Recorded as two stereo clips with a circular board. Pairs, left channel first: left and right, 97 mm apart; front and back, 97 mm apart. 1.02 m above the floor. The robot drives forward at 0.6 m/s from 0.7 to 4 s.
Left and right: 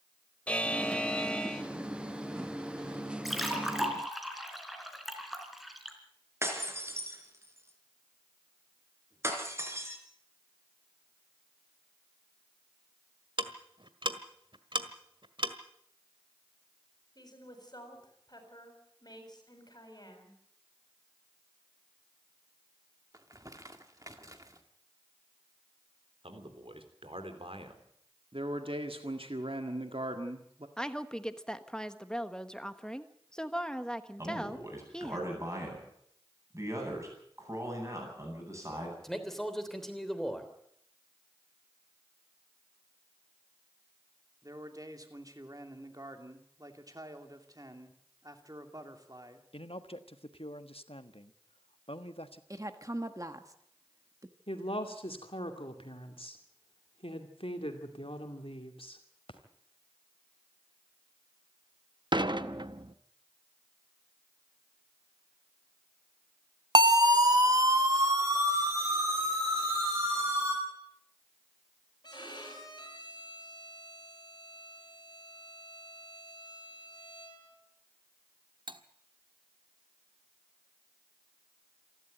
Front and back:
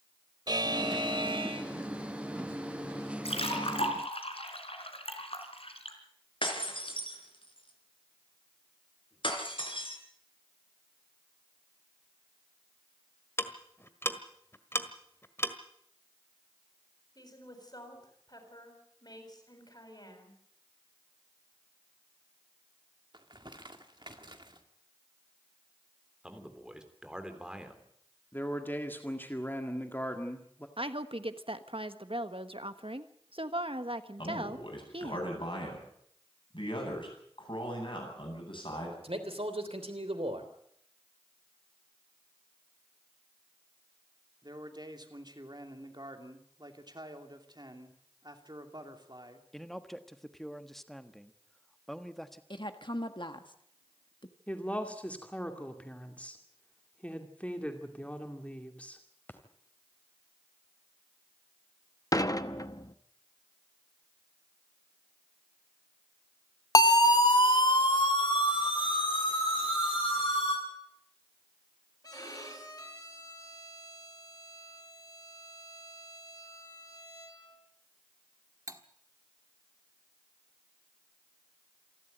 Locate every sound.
0.5 s a buzzer: 165° left, 1.0 m; by 1.7 s 170° left, 1.5 m
3.2 s a splash: straight ahead, 4 m
6.4 s breaking glass: 30° right, 3.5 m
13.4 s ticking: 65° right, 1.6 m
17.1 s a woman speaking: 45° left, 7 m
23.1 s crumpling: 145° right, 1.9 m
26.2 s a man speaking: 100° right, 3.5 m
28.3 s a man speaking: 70° right, 1.8 m
30.8 s a woman speaking: 170° left, 1.3 m
34.2 s a man speaking: 30° right, 9.5 m
39.0 s a man speaking: 175° left, 3 m
44.4 s a man speaking: 140° right, 2.5 m
49.5 s a man speaking: 85° left, 1.4 m
52.5 s a woman speaking: 35° right, 1.3 m
54.5 s a woman speaking: 75° left, 2.5 m
59.3 s a splash: 70° left, 2.5 m
62.1 s dishes clattering: 55° right, 0.9 m
66.8 s a siren: 50° right, 2 m; by 70.5 s 25° right, 7 m
72.0 s a violin: 50° left, 5.5 m
78.7 s cutlery clinking: 125° right, 1.4 m